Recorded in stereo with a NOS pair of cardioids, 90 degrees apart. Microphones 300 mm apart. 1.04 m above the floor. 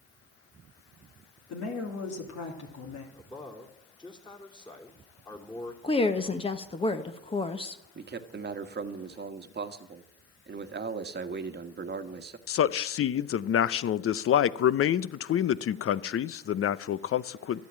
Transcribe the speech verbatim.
The mayor was a practical man. Above, just out of sight, are more... Queer isn't just the word, of course. We kept the matter from them as long as possible. And with Alice, I waited on Bernard myself. Such seeds of national dislike remained between the two countries, the natural consequence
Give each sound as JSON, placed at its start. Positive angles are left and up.
{"t": 1.5, "sound": "a woman speaking", "azimuth_deg": 70, "distance_m": 2.5}
{"t": 3.1, "sound": "a man speaking", "azimuth_deg": 15, "distance_m": 2.5}
{"t": 5.8, "sound": "a woman speaking", "azimuth_deg": 20, "distance_m": 1.0}
{"t": 8.0, "sound": "a man speaking", "azimuth_deg": -35, "distance_m": 1.3}
{"t": 12.5, "sound": "a man speaking", "azimuth_deg": 50, "distance_m": 0.6}